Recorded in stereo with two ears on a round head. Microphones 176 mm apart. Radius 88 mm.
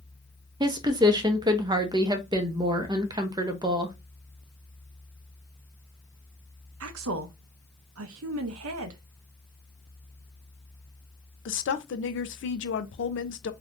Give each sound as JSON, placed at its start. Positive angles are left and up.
{"t": 0.6, "sound": "a woman speaking", "side_deg": -20, "distance_m": 0.6}
{"t": 6.8, "sound": "a woman speaking", "side_deg": -80, "distance_m": 0.5}
{"t": 11.4, "sound": "a woman speaking", "side_deg": 65, "distance_m": 0.5}